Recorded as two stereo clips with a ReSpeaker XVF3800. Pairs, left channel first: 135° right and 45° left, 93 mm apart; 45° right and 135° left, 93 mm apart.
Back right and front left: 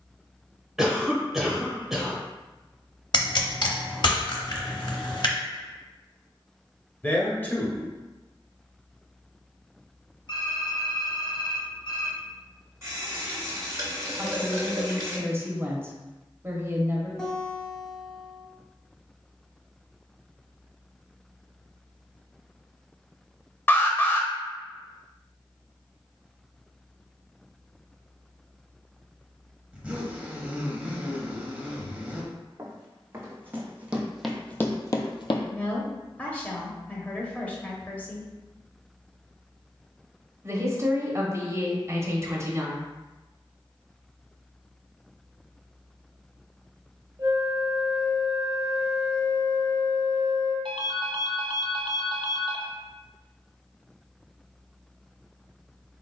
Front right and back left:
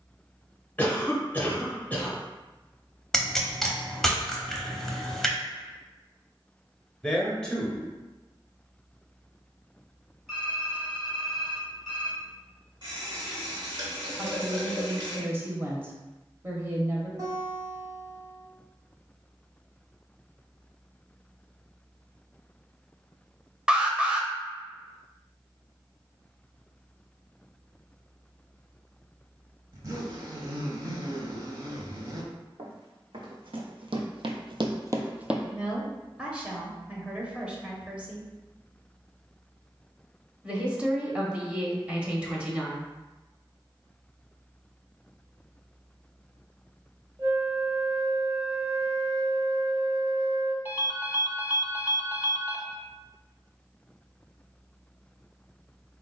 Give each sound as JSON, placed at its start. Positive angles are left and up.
{"t": 0.8, "sound": "a cough", "azimuth_deg": -30, "distance_m": 1.1}
{"t": 3.1, "sound": "a pop", "azimuth_deg": -130, "distance_m": 0.7}
{"t": 7.0, "sound": "a man speaking", "azimuth_deg": -110, "distance_m": 0.9}
{"t": 10.3, "sound": "typing on a keyboard", "azimuth_deg": -135, "distance_m": 1.9}
{"t": 12.8, "sound": "a running tap", "azimuth_deg": 105, "distance_m": 1.6}
{"t": 14.2, "sound": "a woman speaking", "azimuth_deg": 90, "distance_m": 1.0}
{"t": 17.2, "sound": "a guitar", "azimuth_deg": 140, "distance_m": 1.2}
{"t": 23.7, "sound": "an alarm", "azimuth_deg": -160, "distance_m": 0.6}
{"t": 29.7, "sound": "a zipper", "azimuth_deg": 115, "distance_m": 0.9}
{"t": 32.6, "sound": "running footsteps", "azimuth_deg": 105, "distance_m": 1.6}
{"t": 35.5, "sound": "a woman speaking", "azimuth_deg": -170, "distance_m": 0.9}
{"t": 40.4, "sound": "a woman speaking", "azimuth_deg": 65, "distance_m": 1.0}
{"t": 47.2, "sound": "a flute", "azimuth_deg": 70, "distance_m": 1.4}
{"t": 50.6, "sound": "a ringtone", "azimuth_deg": 70, "distance_m": 0.8}